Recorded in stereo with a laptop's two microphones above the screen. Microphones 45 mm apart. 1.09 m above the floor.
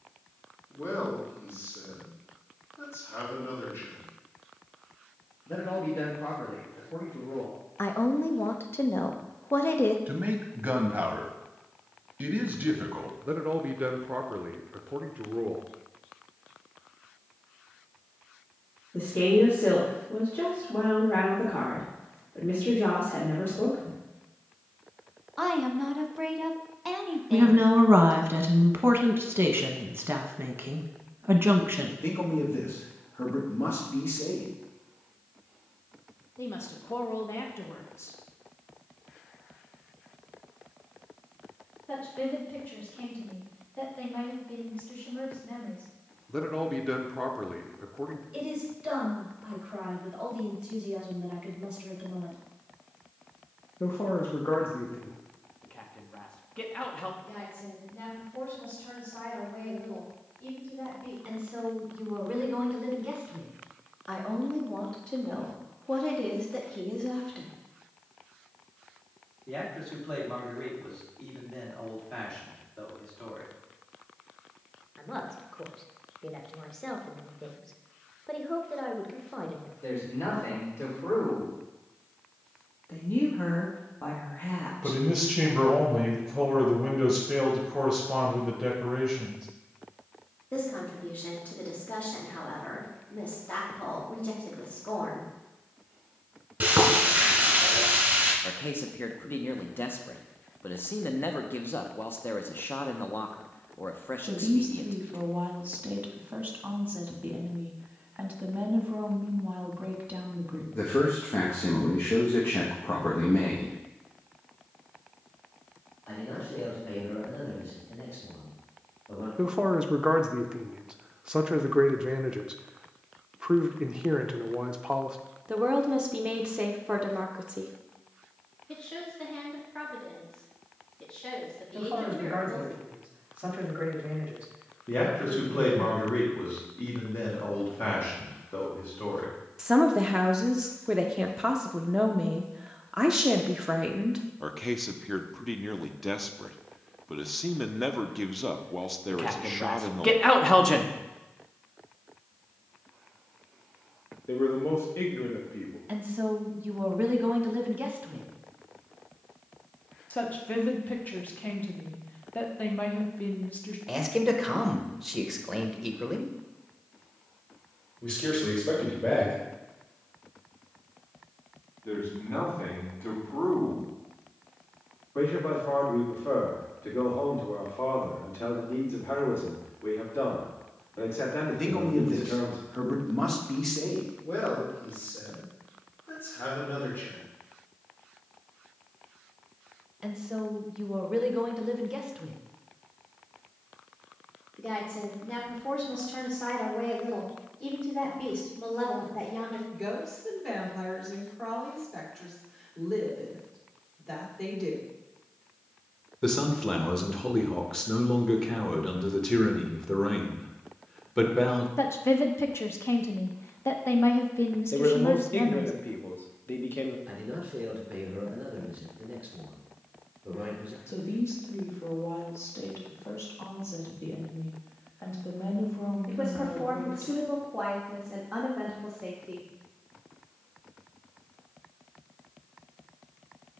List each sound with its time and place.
0.7 s a man speaking: 75° left (ahead or behind), 3 m
5.5 s a man speaking: 70° left (ahead or behind), 1.3 m
7.8 s a woman speaking: 55° left (ahead or behind), 0.7 m
10.1 s a man speaking: 40° right (ahead or behind), 1.1 m
13.2 s a man speaking: 35° right (ahead or behind), 0.6 m
18.9 s a woman speaking: 65° left (ahead or behind), 1.7 m
25.4 s a woman speaking: centre (ahead or behind), 1.0 m
27.3 s a woman speaking: 55° right (ahead or behind), 0.9 m
32.0 s a man speaking: 60° left (ahead or behind), 1.6 m
36.4 s a woman speaking: 70° left (ahead or behind), 0.9 m
41.9 s a woman speaking: 35° left (ahead or behind), 3 m
46.3 s a man speaking: 10° left (ahead or behind), 0.6 m
48.3 s a woman speaking: 15° right (ahead or behind), 3.5 m
53.8 s a man speaking: 55° left (ahead or behind), 0.8 m
55.6 s a man speaking: 25° left (ahead or behind), 1.1 m
57.2 s a woman speaking: 50° left (ahead or behind), 3.5 m
61.2 s a woman speaking: 25° right (ahead or behind), 3 m
64.1 s a woman speaking: 20° left (ahead or behind), 2 m
69.5 s a man speaking: 15° left (ahead or behind), 3 m
75.0 s a woman speaking: 10° left (ahead or behind), 0.7 m
79.8 s a man speaking: 85° left, 3 m
82.9 s a woman speaking: 50° left (ahead or behind), 1.5 m
84.8 s a man speaking: 5° right (ahead or behind), 0.8 m
90.5 s a woman speaking: 35° left (ahead or behind), 2.5 m
96.6 s frying: 35° right (ahead or behind), 1.9 m
98.4 s a man speaking: 50° left (ahead or behind), 0.5 m
104.2 s a woman speaking: 35° right (ahead or behind), 1.5 m
110.7 s a man speaking: 60° left (ahead or behind), 1.1 m
116.1 s a man speaking: 65° left (ahead or behind), 2.5 m
119.4 s a man speaking: 20° right (ahead or behind), 0.6 m
125.5 s a woman speaking: 20° right (ahead or behind), 0.7 m
128.7 s a woman speaking: 15° left (ahead or behind), 2 m
131.7 s a man speaking: 25° right (ahead or behind), 2.5 m
134.9 s a man speaking: 55° left (ahead or behind), 1.4 m
139.6 s a woman speaking: 15° right (ahead or behind), 0.5 m
144.4 s a man speaking: centre (ahead or behind), 0.5 m
149.1 s a man speaking: 10° left (ahead or behind), 0.9 m
154.3 s a man speaking: 70° left (ahead or behind), 1.1 m
155.9 s a woman speaking: 35° right (ahead or behind), 1.3 m
160.1 s a woman speaking: 35° left (ahead or behind), 0.8 m
163.9 s a man speaking: 5° right (ahead or behind), 0.7 m
168.0 s a man speaking: 25° left (ahead or behind), 1.8 m
171.8 s a man speaking: 55° left (ahead or behind), 2.5 m
175.2 s a man speaking: 65° left (ahead or behind), 1.8 m
181.6 s a man speaking: 10° left (ahead or behind), 1.8 m
184.2 s a man speaking: 50° left (ahead or behind), 3 m
190.0 s a woman speaking: 15° right (ahead or behind), 0.7 m
194.6 s a woman speaking: 25° left (ahead or behind), 1.1 m
199.7 s a woman speaking: 5° left (ahead or behind), 3 m
206.2 s a man speaking: 10° left (ahead or behind), 0.8 m
211.8 s a woman speaking: 65° left (ahead or behind), 0.7 m
214.7 s a man speaking: 45° left (ahead or behind), 0.6 m
217.1 s a man speaking: 30° right (ahead or behind), 2.5 m
220.9 s a woman speaking: 75° left (ahead or behind), 1.5 m
226.1 s a woman speaking: 10° right (ahead or behind), 1.3 m